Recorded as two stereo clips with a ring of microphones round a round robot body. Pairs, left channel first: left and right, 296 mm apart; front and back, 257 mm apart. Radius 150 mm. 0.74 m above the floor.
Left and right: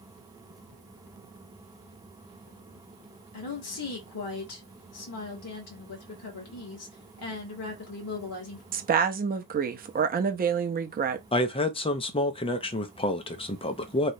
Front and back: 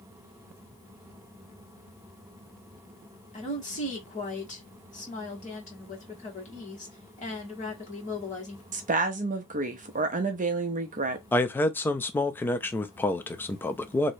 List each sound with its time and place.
3.3 s a woman speaking: 60° left, 2 m
8.7 s a woman speaking: 135° right, 0.6 m
11.3 s a man speaking: 65° left, 0.5 m